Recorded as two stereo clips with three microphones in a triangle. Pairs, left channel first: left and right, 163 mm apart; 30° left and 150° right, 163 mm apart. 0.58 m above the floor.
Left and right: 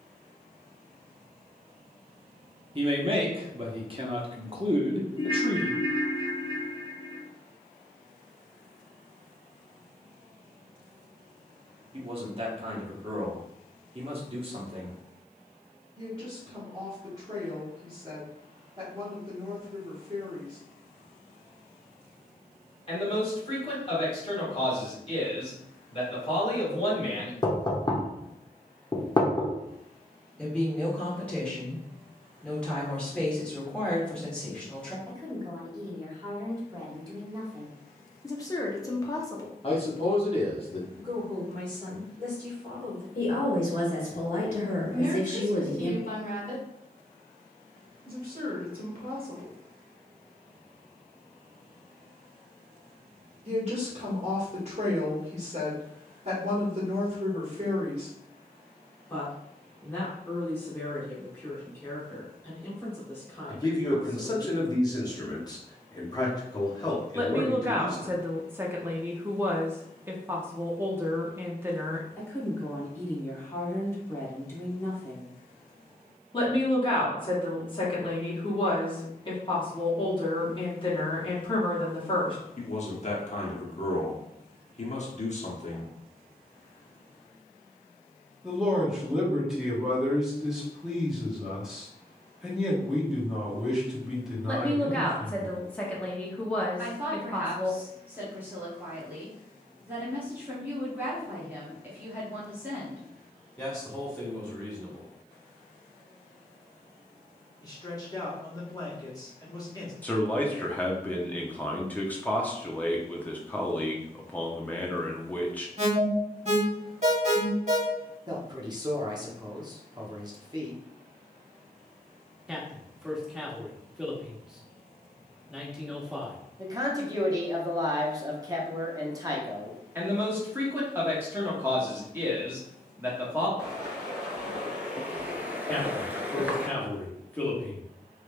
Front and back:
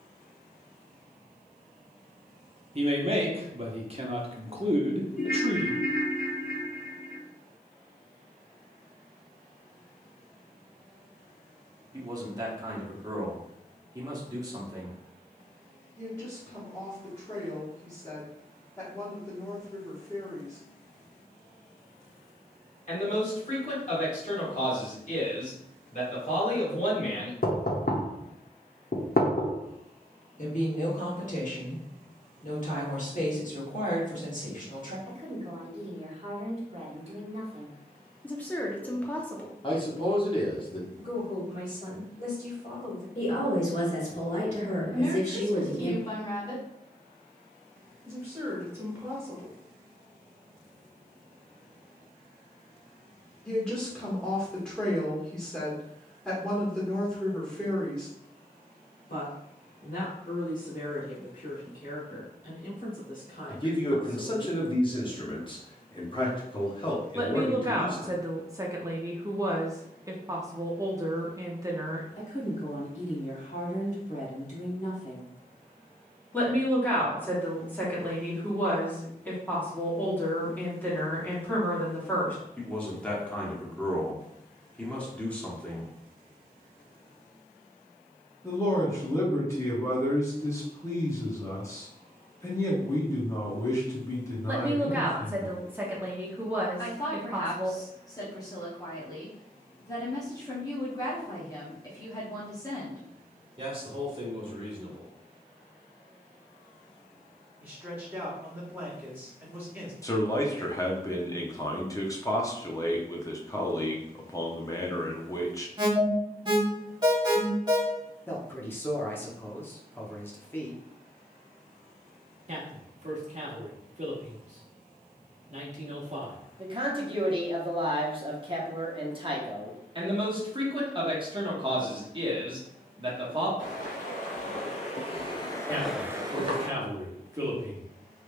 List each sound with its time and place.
2.8 s a man speaking: 125° right, 0.8 m
5.2 s a ringtone: 35° left, 0.8 m
11.9 s a man speaking: 100° right, 1.1 m
16.0 s a woman speaking: 35° right, 1.3 m
22.9 s a man speaking: 45° left, 2.0 m
27.4 s knocking: 30° left, 0.7 m
30.4 s a woman speaking: 10° left, 1.7 m
35.1 s a woman speaking: 140° right, 1.2 m
38.2 s a woman speaking: 90° left, 0.7 m
39.6 s a man speaking: 65° left, 0.8 m
41.0 s a woman speaking: 20° left, 1.9 m
43.1 s a woman speaking: 65° left, 1.9 m
44.9 s a woman speaking: 85° left, 2 m
48.0 s a woman speaking: 75° right, 1.6 m
53.5 s a woman speaking: 55° right, 1.8 m
59.1 s a woman speaking: 15° left, 1.1 m
63.5 s a man speaking: 50° left, 1.0 m
67.2 s a woman speaking: 135° right, 0.6 m
72.2 s a woman speaking: 20° left, 1.3 m
76.3 s a woman speaking: 100° left, 1.3 m
82.6 s a man speaking: 110° left, 1.1 m
88.4 s a man speaking: 10° right, 1.1 m
94.5 s a woman speaking: 160° left, 0.8 m
96.8 s a woman speaking: 20° right, 1.0 m
103.6 s a man speaking: 170° left, 1.4 m
107.6 s a man speaking: 140° left, 1.1 m
110.0 s a man speaking: 30° left, 0.6 m
115.8 s an alarm: 100° right, 1.7 m
118.3 s a man speaking: 40° right, 0.9 m
122.5 s a man speaking: 175° right, 1.0 m
126.6 s a man speaking: 135° right, 0.9 m
129.9 s a man speaking: 150° right, 1.0 m
133.6 s footsteps: 5° right, 1.7 m; by 136.7 s 170° right, 0.7 m
135.7 s a man speaking: 160° left, 1.1 m